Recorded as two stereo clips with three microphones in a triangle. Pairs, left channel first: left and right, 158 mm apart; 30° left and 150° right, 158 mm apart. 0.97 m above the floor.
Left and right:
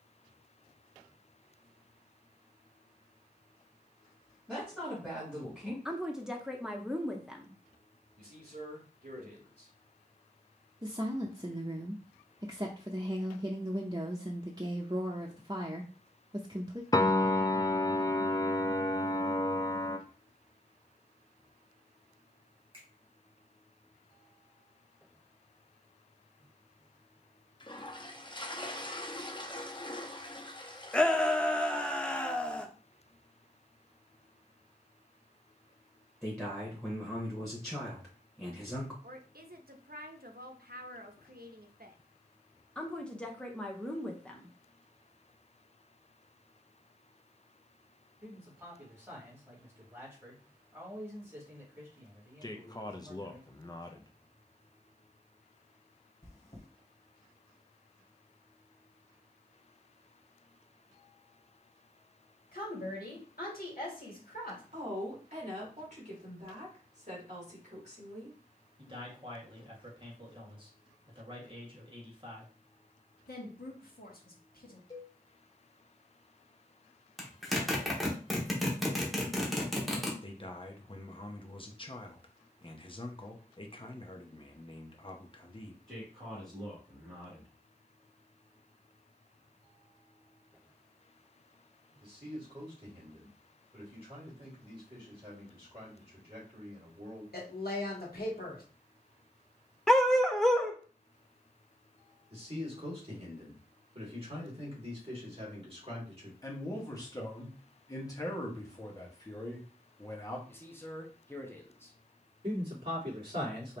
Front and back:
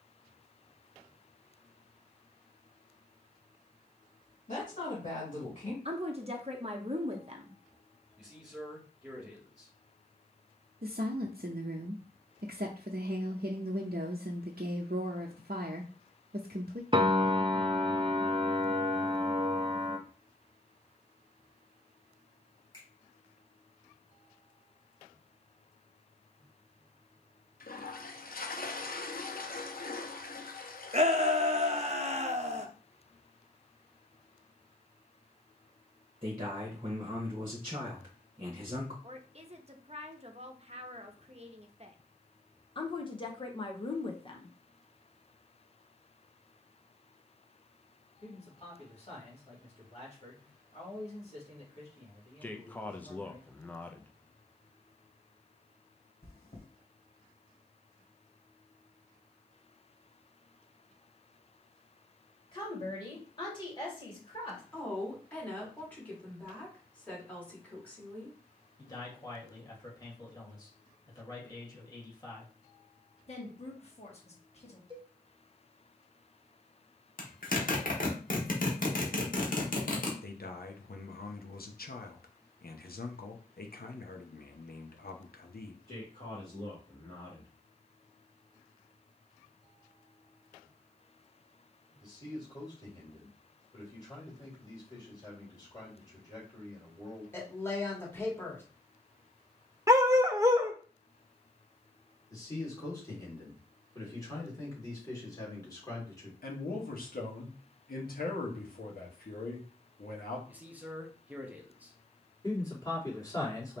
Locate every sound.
4.5 s a woman speaking: 10° right, 2 m
5.8 s a woman speaking: 175° right, 0.7 m
8.2 s a man speaking: 65° right, 3 m
10.8 s a woman speaking: 155° right, 0.6 m
16.9 s a piano: 155° left, 0.5 m
22.7 s a finger snap: 35° right, 2.0 m
27.6 s a toilet flushing: 35° left, 0.5 m
30.9 s a shout: 170° left, 0.7 m
36.2 s a man speaking: 175° left, 1.2 m
39.0 s a woman speaking: 100° right, 0.8 m
42.8 s a woman speaking: 10° left, 0.8 m
48.2 s a man speaking: 15° right, 2.5 m
52.4 s a man speaking: 90° left, 0.6 m
56.2 s chewing: 50° left, 1.6 m
62.5 s a woman speaking: 85° left, 2 m
64.7 s a woman speaking: 50° right, 2.5 m
68.8 s a man speaking: 35° right, 1.7 m
73.3 s a woman speaking: 75° left, 1.3 m
74.9 s a cowbell: 155° left, 0.8 m
77.2 s a zipper: straight ahead, 1.1 m
80.2 s a man speaking: 35° left, 0.7 m
85.9 s a man speaking: 20° right, 2.5 m
92.0 s a man speaking: 30° right, 3 m
97.3 s a woman speaking: 105° left, 1.5 m
99.9 s a dog barking: 175° left, 0.6 m
102.3 s a man speaking: 40° right, 2.5 m
106.4 s a man speaking: 25° left, 1.3 m
110.5 s a man speaking: 145° left, 0.8 m
112.4 s a man speaking: 35° right, 3 m